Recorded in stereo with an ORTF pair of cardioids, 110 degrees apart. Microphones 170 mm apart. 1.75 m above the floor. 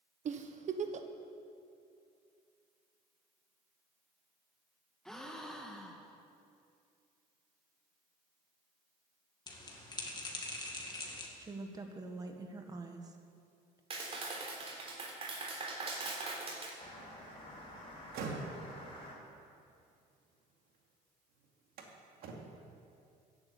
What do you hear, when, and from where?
0.2 s a giggle: 45° right, 1.2 m
5.0 s a gasp: 5° left, 1.7 m
9.5 s a bell: 25° left, 2.5 m
11.4 s a woman speaking: 20° right, 1.5 m
13.9 s a clap: 35° right, 3.5 m
16.8 s a bird: 30° left, 4.5 m
18.1 s a door slam: 70° right, 2.5 m